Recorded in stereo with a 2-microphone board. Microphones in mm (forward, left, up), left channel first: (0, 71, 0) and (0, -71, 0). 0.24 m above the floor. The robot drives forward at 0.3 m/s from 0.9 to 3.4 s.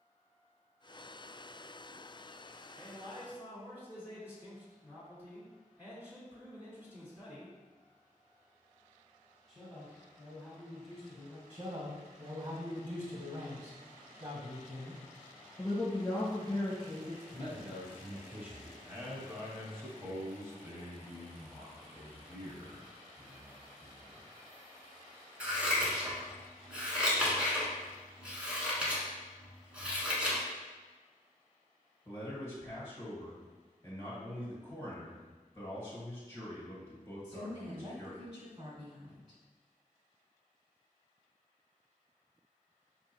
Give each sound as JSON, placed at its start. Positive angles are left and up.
{"t": 2.8, "sound": "a man speaking", "side_deg": -15, "distance_m": 1.9}
{"t": 9.5, "sound": "a man speaking", "side_deg": 0, "distance_m": 1.0}
{"t": 11.5, "sound": "a man speaking", "side_deg": -35, "distance_m": 1.4}
{"t": 15.6, "sound": "a woman speaking", "side_deg": 30, "distance_m": 1.1}
{"t": 17.3, "sound": "a man speaking", "side_deg": -15, "distance_m": 1.7}
{"t": 18.8, "sound": "a man speaking", "side_deg": -20, "distance_m": 1.0}
{"t": 25.4, "sound": "scissors", "side_deg": -10, "distance_m": 1.0}
{"t": 32.0, "sound": "a man speaking", "side_deg": 15, "distance_m": 1.5}
{"t": 37.2, "sound": "a woman speaking", "side_deg": -35, "distance_m": 1.1}